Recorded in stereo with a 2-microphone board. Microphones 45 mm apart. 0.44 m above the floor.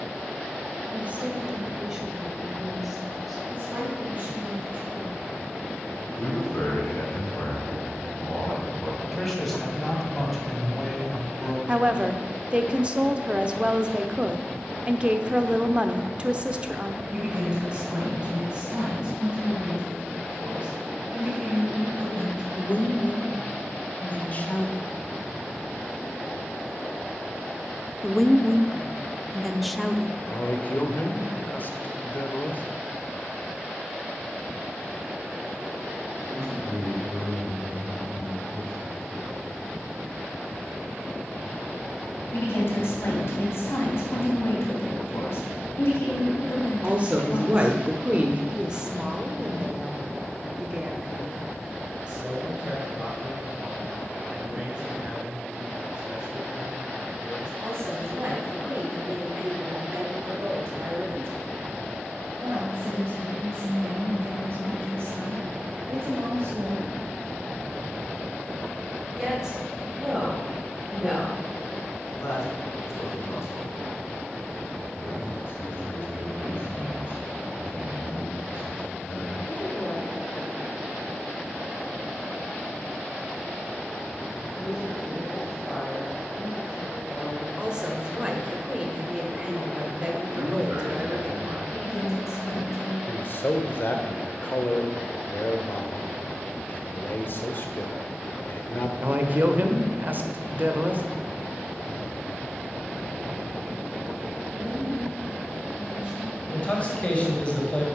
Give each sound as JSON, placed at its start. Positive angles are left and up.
{"t": 0.9, "sound": "a woman speaking", "side_deg": -35, "distance_m": 1.1}
{"t": 3.5, "sound": "a woman speaking", "side_deg": -35, "distance_m": 3.5}
{"t": 6.2, "sound": "a man speaking", "side_deg": 55, "distance_m": 4.0}
{"t": 9.0, "sound": "a man speaking", "side_deg": 5, "distance_m": 2.5}
{"t": 11.7, "sound": "a woman speaking", "side_deg": -25, "distance_m": 0.8}
{"t": 17.1, "sound": "a woman speaking", "side_deg": -20, "distance_m": 2.5}
{"t": 22.6, "sound": "a woman speaking", "side_deg": 35, "distance_m": 1.1}
{"t": 28.0, "sound": "a woman speaking", "side_deg": 0, "distance_m": 0.7}
{"t": 30.3, "sound": "a man speaking", "side_deg": 45, "distance_m": 1.2}
{"t": 36.3, "sound": "a man speaking", "side_deg": -65, "distance_m": 4.5}
{"t": 42.3, "sound": "a woman speaking", "side_deg": 60, "distance_m": 3.5}
{"t": 46.8, "sound": "a woman speaking", "side_deg": -25, "distance_m": 0.9}
{"t": 48.5, "sound": "a woman speaking", "side_deg": -15, "distance_m": 1.2}
{"t": 52.1, "sound": "a man speaking", "side_deg": -25, "distance_m": 5.0}
{"t": 57.6, "sound": "a woman speaking", "side_deg": -60, "distance_m": 3.0}
{"t": 62.4, "sound": "a woman speaking", "side_deg": -60, "distance_m": 2.5}
{"t": 69.2, "sound": "a woman speaking", "side_deg": -10, "distance_m": 2.5}
{"t": 72.1, "sound": "a man speaking", "side_deg": 75, "distance_m": 4.0}
{"t": 74.9, "sound": "a man speaking", "side_deg": 55, "distance_m": 3.0}
{"t": 79.5, "sound": "a woman speaking", "side_deg": 40, "distance_m": 1.7}
{"t": 84.6, "sound": "a woman speaking", "side_deg": -5, "distance_m": 2.0}
{"t": 87.6, "sound": "a woman speaking", "side_deg": -20, "distance_m": 1.7}
{"t": 90.3, "sound": "a man speaking", "side_deg": -80, "distance_m": 5.0}
{"t": 91.7, "sound": "a woman speaking", "side_deg": 80, "distance_m": 5.0}
{"t": 93.1, "sound": "a man speaking", "side_deg": 50, "distance_m": 1.2}
{"t": 99.0, "sound": "a man speaking", "side_deg": -45, "distance_m": 1.2}
{"t": 104.5, "sound": "a woman speaking", "side_deg": -25, "distance_m": 3.0}
{"t": 106.5, "sound": "a man speaking", "side_deg": 30, "distance_m": 2.5}